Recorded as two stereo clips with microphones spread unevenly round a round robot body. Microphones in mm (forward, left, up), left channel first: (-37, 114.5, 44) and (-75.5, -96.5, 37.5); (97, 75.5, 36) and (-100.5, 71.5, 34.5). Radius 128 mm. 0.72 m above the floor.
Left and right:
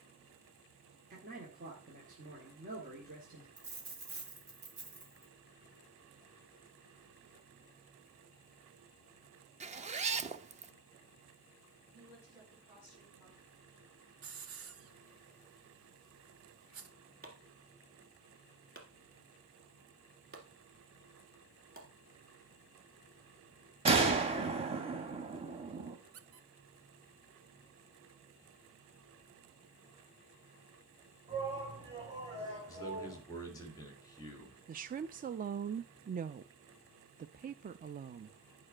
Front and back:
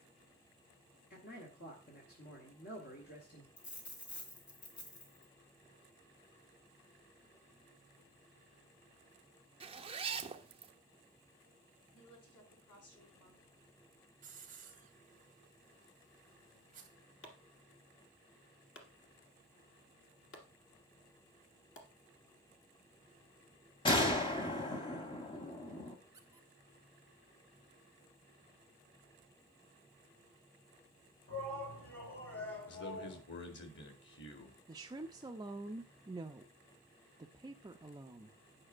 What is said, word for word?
At nine o'clock the next morning, Melbury, dressed in He lifted up the prostrate monk. As though his words had been a cue. The shrimps alone, no. The paper alone,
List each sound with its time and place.
1.1 s a man speaking: 45° right, 1.7 m
3.6 s a dropped coin: 50° right, 2.5 m
9.6 s a zipper: 130° right, 0.8 m
11.9 s a woman speaking: 15° right, 6.5 m
14.2 s a hiss: 115° right, 1.3 m
17.2 s chopping: 40° right, 1.4 m
23.9 s a gunshot: 50° right, 0.6 m
26.1 s a squeak: 105° right, 0.8 m
31.3 s a shout: 30° right, 5.5 m
32.7 s a man speaking: 5° left, 2 m
34.7 s a woman speaking: 115° right, 0.5 m